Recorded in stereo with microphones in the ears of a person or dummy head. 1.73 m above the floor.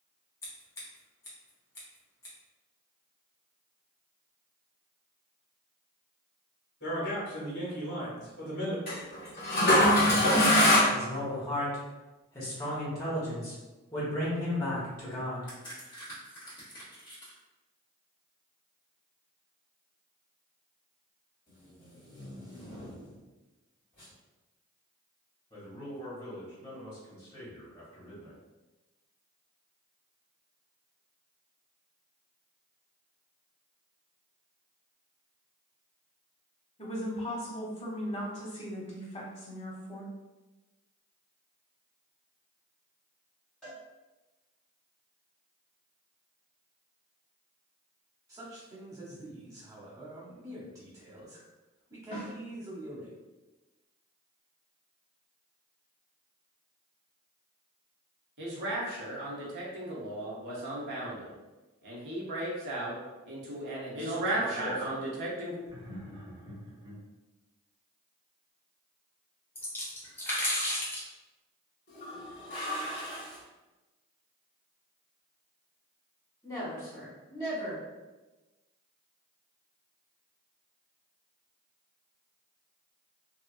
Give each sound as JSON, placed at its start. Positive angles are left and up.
{"t": 0.4, "sound": "scissors", "side_deg": 15, "distance_m": 1.0}
{"t": 6.8, "sound": "a man speaking", "side_deg": 65, "distance_m": 1.4}
{"t": 8.9, "sound": "a toilet flushing", "side_deg": 45, "distance_m": 0.7}
{"t": 10.9, "sound": "a man speaking", "side_deg": 20, "distance_m": 1.2}
{"t": 15.5, "sound": "a crack", "side_deg": 20, "distance_m": 1.3}
{"t": 21.5, "sound": "tape being pulled", "side_deg": 20, "distance_m": 1.9}
{"t": 25.5, "sound": "a man speaking", "side_deg": 25, "distance_m": 1.9}
{"t": 36.8, "sound": "a woman speaking", "side_deg": 25, "distance_m": 0.7}
{"t": 43.6, "sound": "a cowbell", "side_deg": 5, "distance_m": 1.4}
{"t": 48.3, "sound": "a man speaking", "side_deg": -15, "distance_m": 0.8}
{"t": 52.1, "sound": "a snare drum", "side_deg": 65, "distance_m": 1.1}
{"t": 58.4, "sound": "a man speaking", "side_deg": -55, "distance_m": 0.8}
{"t": 64.0, "sound": "a man speaking", "side_deg": -60, "distance_m": 0.7}
{"t": 65.7, "sound": "laughter", "side_deg": -25, "distance_m": 1.0}
{"t": 69.5, "sound": "a splash", "side_deg": 15, "distance_m": 0.7}
{"t": 71.9, "sound": "a toilet flushing", "side_deg": 60, "distance_m": 1.2}
{"t": 76.4, "sound": "a woman speaking", "side_deg": 20, "distance_m": 1.9}